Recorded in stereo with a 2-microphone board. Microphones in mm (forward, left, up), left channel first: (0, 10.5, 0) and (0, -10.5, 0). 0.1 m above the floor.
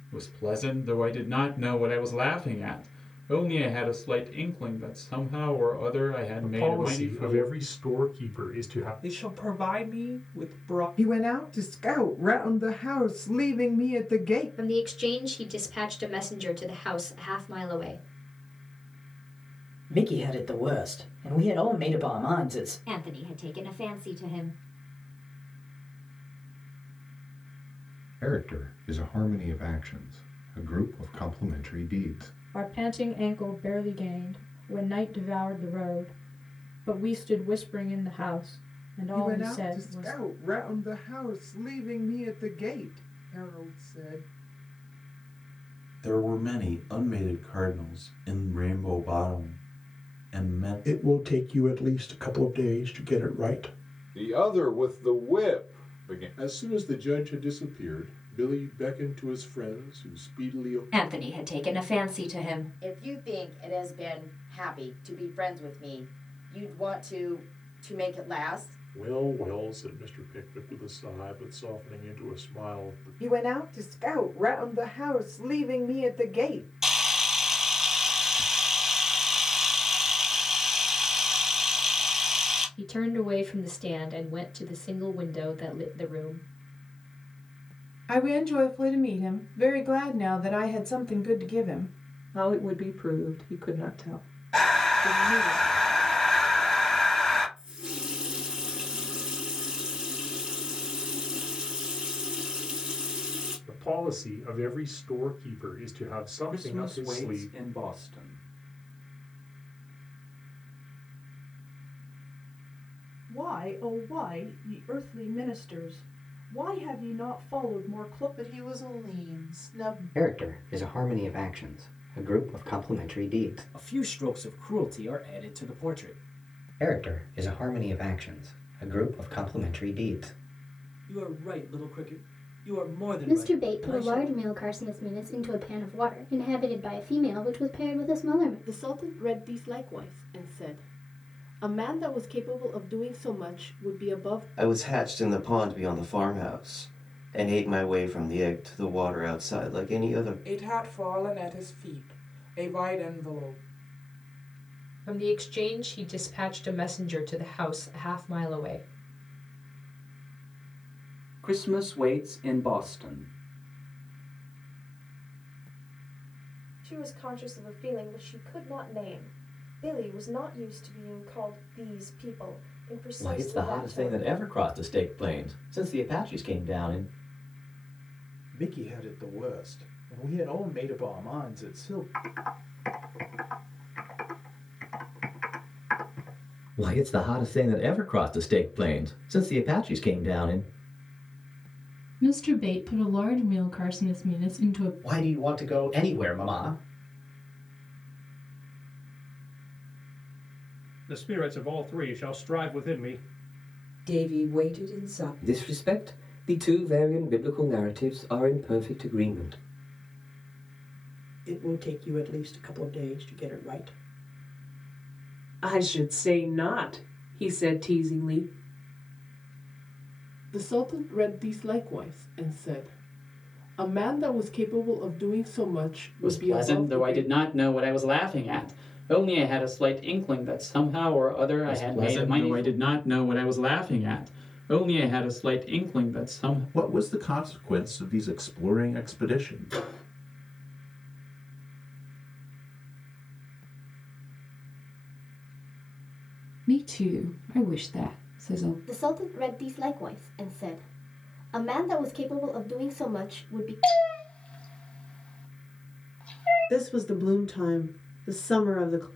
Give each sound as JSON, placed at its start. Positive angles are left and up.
{"t": 0.1, "sound": "a man speaking", "side_deg": 30, "distance_m": 1.4}
{"t": 6.4, "sound": "a man speaking", "side_deg": -15, "distance_m": 1.1}
{"t": 9.0, "sound": "a woman speaking", "side_deg": -20, "distance_m": 1.6}
{"t": 11.0, "sound": "a woman speaking", "side_deg": 20, "distance_m": 1.1}
{"t": 14.6, "sound": "a woman speaking", "side_deg": -20, "distance_m": 1.2}
{"t": 19.9, "sound": "a man speaking", "side_deg": -5, "distance_m": 1.9}
{"t": 22.9, "sound": "a woman speaking", "side_deg": -35, "distance_m": 1.8}
{"t": 28.2, "sound": "a man speaking", "side_deg": 20, "distance_m": 1.1}
{"t": 32.5, "sound": "a woman speaking", "side_deg": -20, "distance_m": 1.6}
{"t": 39.1, "sound": "a woman speaking", "side_deg": 10, "distance_m": 1.1}
{"t": 46.0, "sound": "a man speaking", "side_deg": 15, "distance_m": 1.7}
{"t": 50.9, "sound": "a man speaking", "side_deg": 10, "distance_m": 1.3}
{"t": 54.1, "sound": "a man speaking", "side_deg": -30, "distance_m": 1.8}
{"t": 56.4, "sound": "a man speaking", "side_deg": -10, "distance_m": 1.3}
{"t": 60.9, "sound": "a woman speaking", "side_deg": -35, "distance_m": 1.3}
{"t": 62.8, "sound": "a woman speaking", "side_deg": -35, "distance_m": 1.2}
{"t": 68.9, "sound": "a man speaking", "side_deg": -5, "distance_m": 1.6}
{"t": 73.2, "sound": "a woman speaking", "side_deg": -20, "distance_m": 1.9}
{"t": 76.8, "sound": "a camera shutter", "side_deg": -20, "distance_m": 0.6}
{"t": 82.8, "sound": "a woman speaking", "side_deg": 20, "distance_m": 1.1}
{"t": 88.1, "sound": "a woman speaking", "side_deg": 20, "distance_m": 1.5}
{"t": 92.3, "sound": "a woman speaking", "side_deg": 0, "distance_m": 1.3}
{"t": 94.5, "sound": "breathing", "side_deg": 20, "distance_m": 1.8}
{"t": 97.6, "sound": "a running tap", "side_deg": -45, "distance_m": 1.5}
{"t": 103.7, "sound": "a man speaking", "side_deg": -20, "distance_m": 1.1}
{"t": 106.5, "sound": "a man speaking", "side_deg": -25, "distance_m": 1.4}
{"t": 113.3, "sound": "a woman speaking", "side_deg": -30, "distance_m": 1.7}
{"t": 118.4, "sound": "a woman speaking", "side_deg": -25, "distance_m": 1.3}
{"t": 120.2, "sound": "a man speaking", "side_deg": -50, "distance_m": 2.0}
{"t": 123.7, "sound": "a man speaking", "side_deg": 20, "distance_m": 1.2}
{"t": 126.8, "sound": "a man speaking", "side_deg": 5, "distance_m": 1.7}
{"t": 131.1, "sound": "a man speaking", "side_deg": 5, "distance_m": 1.6}
{"t": 133.3, "sound": "a woman speaking", "side_deg": -25, "distance_m": 1.9}
{"t": 138.7, "sound": "a woman speaking", "side_deg": -20, "distance_m": 1.1}
{"t": 144.6, "sound": "a man speaking", "side_deg": -30, "distance_m": 1.5}
{"t": 150.4, "sound": "a woman speaking", "side_deg": -5, "distance_m": 1.7}
{"t": 155.1, "sound": "a woman speaking", "side_deg": 0, "distance_m": 1.1}
{"t": 161.4, "sound": "a man speaking", "side_deg": -40, "distance_m": 1.8}
{"t": 166.8, "sound": "a woman speaking", "side_deg": -45, "distance_m": 2.0}
{"t": 173.2, "sound": "a man speaking", "side_deg": -30, "distance_m": 1.8}
{"t": 178.5, "sound": "a man speaking", "side_deg": -20, "distance_m": 1.6}
{"t": 182.1, "sound": "typing on a keyboard", "side_deg": 15, "distance_m": 0.8}
{"t": 186.8, "sound": "a man speaking", "side_deg": 20, "distance_m": 1.1}
{"t": 192.2, "sound": "a woman speaking", "side_deg": 25, "distance_m": 1.5}
{"t": 195.0, "sound": "a man speaking", "side_deg": 5, "distance_m": 1.7}
{"t": 201.1, "sound": "a man speaking", "side_deg": 20, "distance_m": 1.2}
{"t": 204.1, "sound": "a woman speaking", "side_deg": -30, "distance_m": 1.2}
{"t": 205.4, "sound": "a man speaking", "side_deg": -5, "distance_m": 1.2}
{"t": 211.5, "sound": "a man speaking", "side_deg": 0, "distance_m": 1.3}
{"t": 215.6, "sound": "a woman speaking", "side_deg": -20, "distance_m": 1.4}
{"t": 220.5, "sound": "a woman speaking", "side_deg": -10, "distance_m": 1.3}
{"t": 226.2, "sound": "a man speaking", "side_deg": -5, "distance_m": 1.7}
{"t": 231.7, "sound": "a man speaking", "side_deg": 0, "distance_m": 1.1}
{"t": 236.7, "sound": "a man speaking", "side_deg": -5, "distance_m": 1.5}
{"t": 239.7, "sound": "a microwave", "side_deg": 10, "distance_m": 0.8}
{"t": 246.7, "sound": "a woman speaking", "side_deg": 10, "distance_m": 1.8}
{"t": 248.9, "sound": "a woman speaking", "side_deg": -20, "distance_m": 1.5}
{"t": 253.8, "sound": "a cat meowing", "side_deg": 70, "distance_m": 0.6}
{"t": 256.7, "sound": "a woman speaking", "side_deg": 25, "distance_m": 1.3}